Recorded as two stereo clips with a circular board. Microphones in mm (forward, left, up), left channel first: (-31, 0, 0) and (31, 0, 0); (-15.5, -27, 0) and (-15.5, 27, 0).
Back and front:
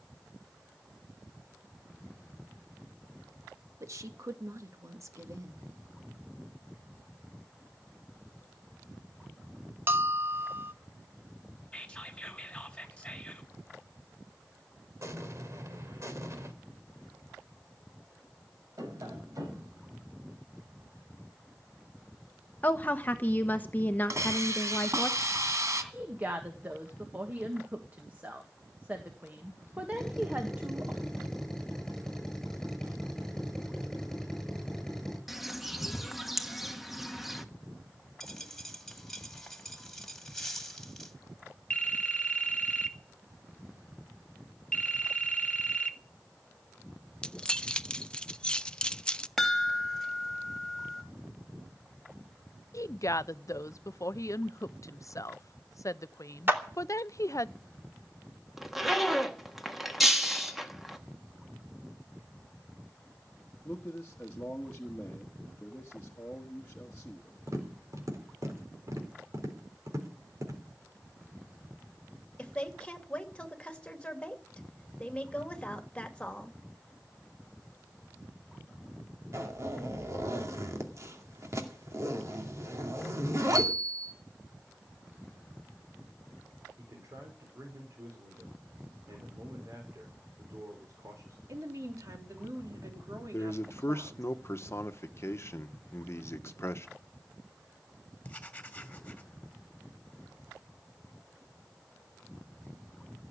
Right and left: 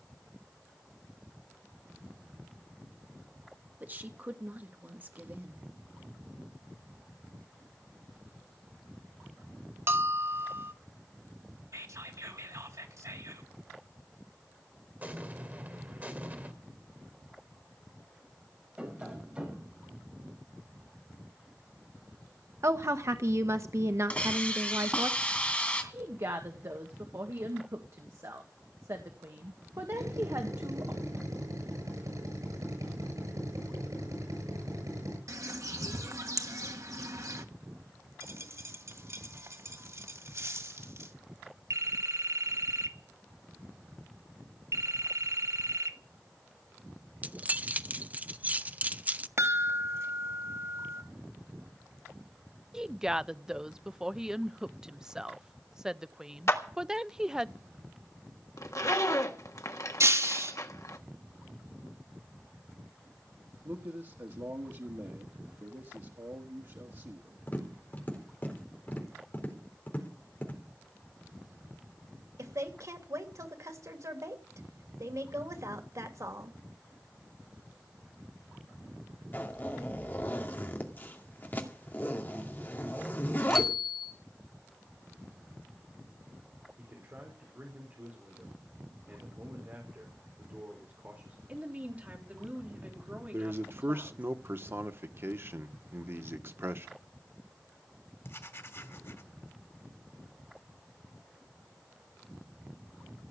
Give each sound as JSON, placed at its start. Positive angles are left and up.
{"t": 3.8, "sound": "a woman speaking", "azimuth_deg": 35, "distance_m": 1.7}
{"t": 9.9, "sound": "a bell", "azimuth_deg": 50, "distance_m": 0.6}
{"t": 11.7, "sound": "whispering", "azimuth_deg": 105, "distance_m": 3.0}
{"t": 15.0, "sound": "an explosion", "azimuth_deg": 35, "distance_m": 2.0}
{"t": 18.8, "sound": "tapping", "azimuth_deg": 20, "distance_m": 5.0}
{"t": 22.6, "sound": "a woman speaking", "azimuth_deg": 120, "distance_m": 0.9}
{"t": 24.1, "sound": "a hiss", "azimuth_deg": -25, "distance_m": 2.5}
{"t": 25.9, "sound": "a woman speaking", "azimuth_deg": 60, "distance_m": 1.7}
{"t": 29.9, "sound": "a drill", "azimuth_deg": 95, "distance_m": 8.0}
{"t": 35.3, "sound": "a bird", "azimuth_deg": 85, "distance_m": 1.3}
{"t": 38.2, "sound": "a dropped coin", "azimuth_deg": 95, "distance_m": 2.0}
{"t": 41.7, "sound": "a phone ringing", "azimuth_deg": 110, "distance_m": 1.1}
{"t": 47.2, "sound": "keys jangling", "azimuth_deg": 115, "distance_m": 0.5}
{"t": 49.4, "sound": "a chime", "azimuth_deg": 95, "distance_m": 2.0}
{"t": 52.7, "sound": "a woman speaking", "azimuth_deg": 165, "distance_m": 0.5}
{"t": 56.5, "sound": "a clap", "azimuth_deg": -55, "distance_m": 2.5}
{"t": 58.6, "sound": "a zipper", "azimuth_deg": -90, "distance_m": 1.5}
{"t": 60.0, "sound": "breaking glass", "azimuth_deg": 85, "distance_m": 3.0}
{"t": 63.6, "sound": "a man speaking", "azimuth_deg": 115, "distance_m": 1.4}
{"t": 67.5, "sound": "tapping", "azimuth_deg": -35, "distance_m": 4.0}
{"t": 72.4, "sound": "a woman speaking", "azimuth_deg": 105, "distance_m": 2.5}
{"t": 79.3, "sound": "a zipper", "azimuth_deg": -40, "distance_m": 2.0}
{"t": 83.5, "sound": "a bicycle bell", "azimuth_deg": 10, "distance_m": 3.5}
{"t": 86.8, "sound": "a man speaking", "azimuth_deg": 40, "distance_m": 4.0}
{"t": 91.5, "sound": "a woman speaking", "azimuth_deg": 30, "distance_m": 3.5}
{"t": 93.3, "sound": "a man speaking", "azimuth_deg": 135, "distance_m": 1.2}
{"t": 98.2, "sound": "writing", "azimuth_deg": -120, "distance_m": 2.0}